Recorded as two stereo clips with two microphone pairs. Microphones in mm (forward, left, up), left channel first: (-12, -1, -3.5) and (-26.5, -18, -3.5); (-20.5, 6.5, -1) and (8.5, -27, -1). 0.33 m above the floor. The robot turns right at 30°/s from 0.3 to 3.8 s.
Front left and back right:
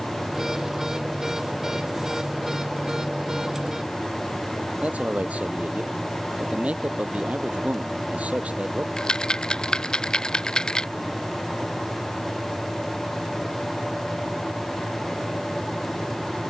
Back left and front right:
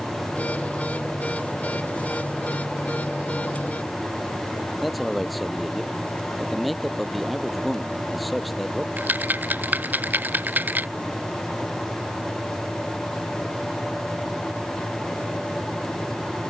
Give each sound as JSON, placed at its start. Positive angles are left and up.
{"t": 4.8, "sound": "a man speaking", "azimuth_deg": -140}
{"t": 9.0, "sound": "a rattle", "azimuth_deg": -5}